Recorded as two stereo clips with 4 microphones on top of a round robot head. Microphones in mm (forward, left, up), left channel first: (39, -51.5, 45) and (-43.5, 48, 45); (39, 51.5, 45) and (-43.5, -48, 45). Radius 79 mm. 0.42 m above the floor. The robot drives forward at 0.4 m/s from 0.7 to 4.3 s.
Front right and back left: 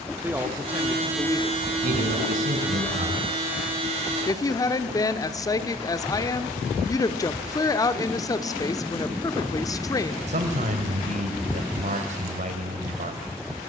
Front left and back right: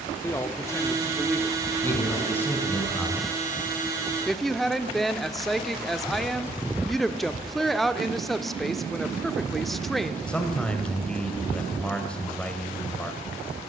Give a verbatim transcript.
they also tended to believe it. If you hadn't been as psychic as I am, you'd have jumped clear out into subspace when a perfectly sprained... Sometimes, indeed, you left marks in the writing on the parchment.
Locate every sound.
0.2 s a man speaking: 80° left, 1.2 m; by 1.6 s 120° left, 1.2 m
1.8 s a man speaking: 125° left, 6 m
4.3 s a woman speaking: 35° right, 1.3 m; by 10.2 s 40° right, 1.3 m
10.3 s a man speaking: 130° left, 2.5 m